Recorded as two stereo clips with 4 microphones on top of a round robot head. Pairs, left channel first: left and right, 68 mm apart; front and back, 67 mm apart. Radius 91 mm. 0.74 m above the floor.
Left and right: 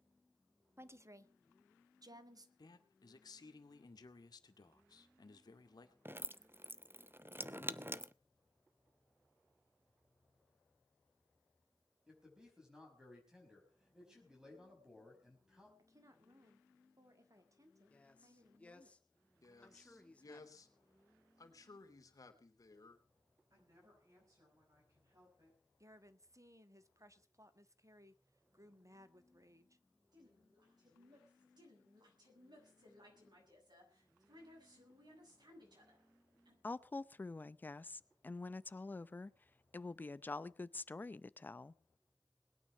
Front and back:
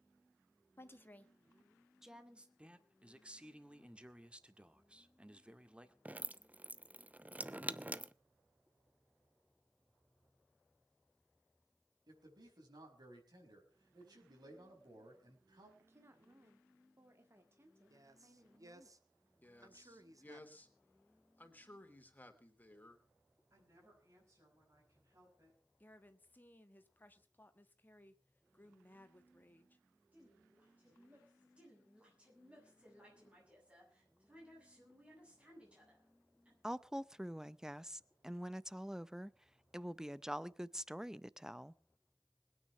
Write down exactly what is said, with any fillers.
twenty-three. Germans... That is exceedingly injurious to dogs, and is very likely... If the beef is not very tender, it should be laid on a board and pound... I cannot run, or if I attempt it... Yes, I yes, yes. I'm sure he's Yes, happy. I'm sure he's happy there. I never answer when I can help it. Garabin, seeing his precious plot miscarry, grew mad with rage. Delighted, most delighted, most delighted, my dear sir, to find how soon we understand each other. I'll pull through, I guess, and when it's all over, it will be a jolly good story to tell.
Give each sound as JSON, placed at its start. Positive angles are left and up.
{"t": 0.8, "sound": "a woman speaking", "azimuth_deg": -40, "distance_m": 1.4}
{"t": 2.6, "sound": "a man speaking", "azimuth_deg": 110, "distance_m": 1.9}
{"t": 6.0, "sound": "dripping", "azimuth_deg": -125, "distance_m": 0.6}
{"t": 12.1, "sound": "a man speaking", "azimuth_deg": -170, "distance_m": 5.0}
{"t": 15.8, "sound": "a woman speaking", "azimuth_deg": -130, "distance_m": 1.8}
{"t": 17.9, "sound": "a man speaking", "azimuth_deg": 160, "distance_m": 2.0}
{"t": 19.4, "sound": "a man speaking", "azimuth_deg": 65, "distance_m": 3.5}
{"t": 23.5, "sound": "a woman speaking", "azimuth_deg": -130, "distance_m": 7.0}
{"t": 25.8, "sound": "a woman speaking", "azimuth_deg": -55, "distance_m": 1.6}
{"t": 30.1, "sound": "a woman speaking", "azimuth_deg": -110, "distance_m": 4.5}
{"t": 31.6, "sound": "a woman speaking", "azimuth_deg": -105, "distance_m": 8.0}
{"t": 36.6, "sound": "a woman speaking", "azimuth_deg": 110, "distance_m": 0.8}